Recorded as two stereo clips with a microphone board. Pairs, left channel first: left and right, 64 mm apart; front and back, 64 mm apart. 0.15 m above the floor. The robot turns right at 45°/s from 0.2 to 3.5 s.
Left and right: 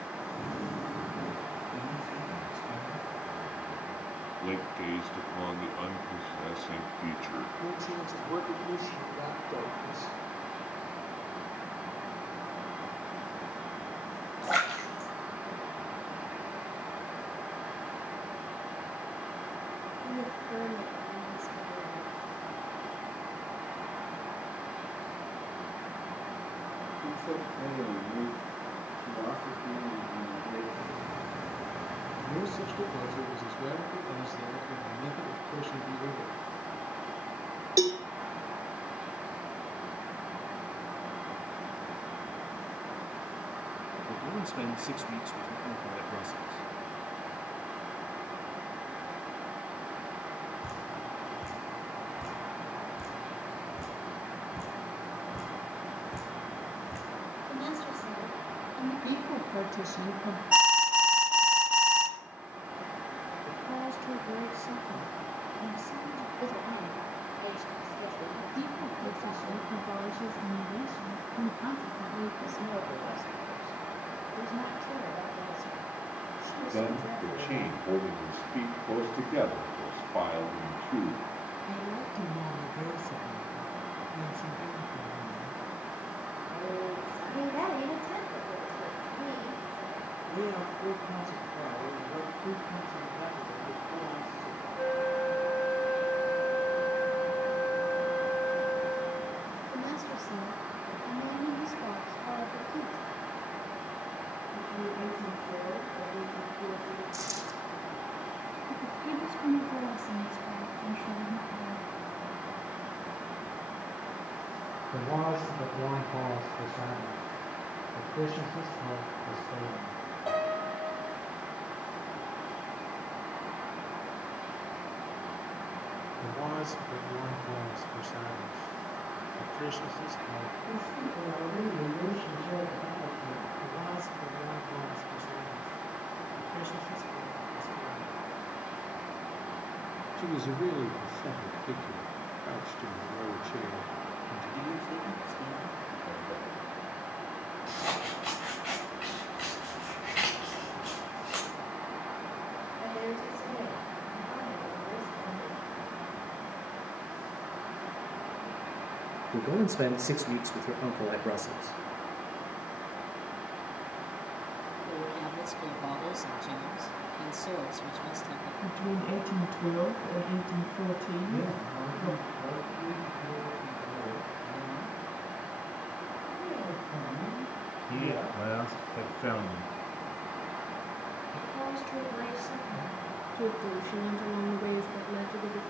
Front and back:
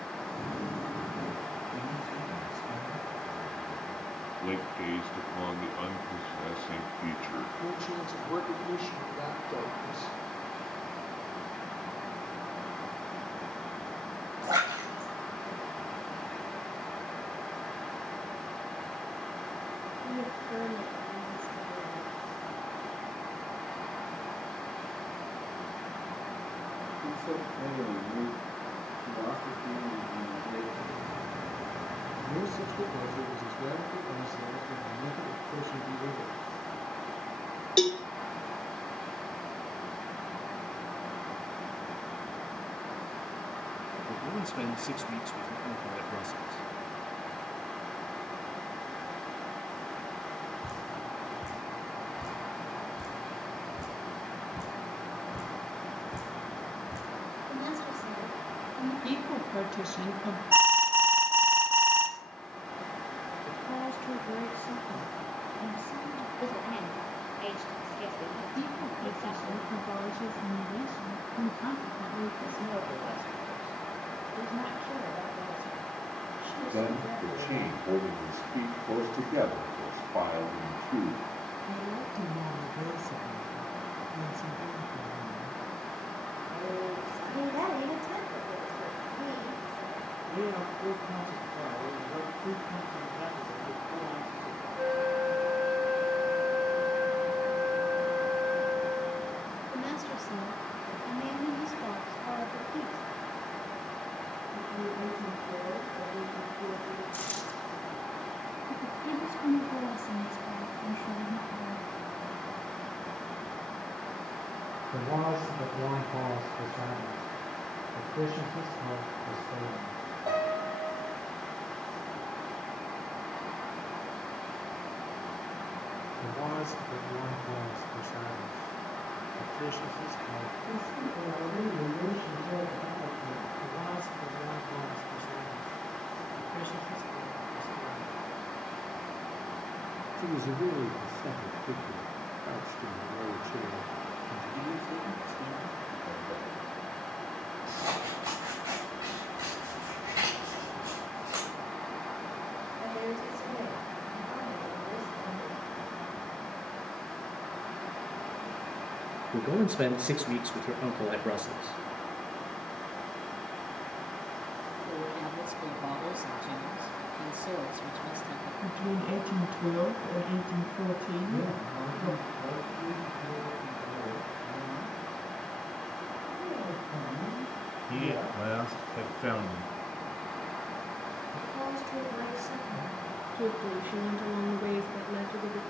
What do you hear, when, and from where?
0.3 s a zipper: 45° left, 8.5 m; by 1.4 s 90° left, 8.5 m
1.7 s a man speaking: 160° left, 6.5 m; by 4.0 s 120° right, 6.5 m
4.4 s a man speaking: 10° right, 1.1 m
7.6 s a woman speaking: 70° right, 5 m
14.4 s a splash: 165° right, 7 m
20.0 s a woman speaking: 130° right, 3 m
27.0 s a man speaking: 145° right, 3.5 m
30.7 s a hiss: 165° right, 8 m
32.2 s a man speaking: straight behind, 4 m
37.8 s a cowbell: 75° right, 1.3 m
44.1 s a man speaking: 55° right, 1.2 m
50.6 s dripping: 175° right, 3.5 m
57.5 s a woman speaking: 170° right, 4 m
59.0 s a woman speaking: 100° right, 3.5 m
60.5 s an alarm: 150° right, 1.2 m
63.5 s a woman speaking: 55° right, 3.5 m
66.4 s a woman speaking: 80° right, 3.5 m
68.5 s a woman speaking: 50° right, 1.6 m
72.4 s a woman speaking: 115° right, 3.5 m
76.7 s a man speaking: 150° right, 3.5 m
81.7 s a woman speaking: 170° left, 2.5 m
86.4 s a woman speaking: 145° right, 7.5 m
90.3 s a man speaking: 120° right, 4.5 m
94.8 s a flute: 145° left, 1.0 m
99.7 s a woman speaking: 85° right, 3 m
104.5 s a woman speaking: 170° right, 9 m
107.1 s a dropped coin: 60° right, 4 m
108.7 s a woman speaking: 25° right, 3 m
114.9 s a man speaking: straight behind, 6 m
120.3 s a piano: straight behind, 6.5 m
126.2 s a man speaking: 10° left, 1.4 m
130.7 s a woman speaking: 165° right, 8 m
133.6 s a man speaking: 50° right, 2.5 m
140.2 s a man speaking: 165° right, 1.8 m
144.5 s a man speaking: 140° right, 5.5 m
147.7 s scissors: 165° right, 8.5 m
152.8 s a woman speaking: 160° right, 8.5 m
159.3 s a man speaking: 115° right, 1.9 m
164.9 s a man speaking: 165° right, 1.1 m
168.6 s a woman speaking: 140° left, 1.6 m
171.2 s a man speaking: 175° right, 3.5 m
177.9 s a man speaking: 110° left, 1.2 m
181.3 s a woman speaking: straight behind, 3 m
183.3 s a woman speaking: 125° right, 2.5 m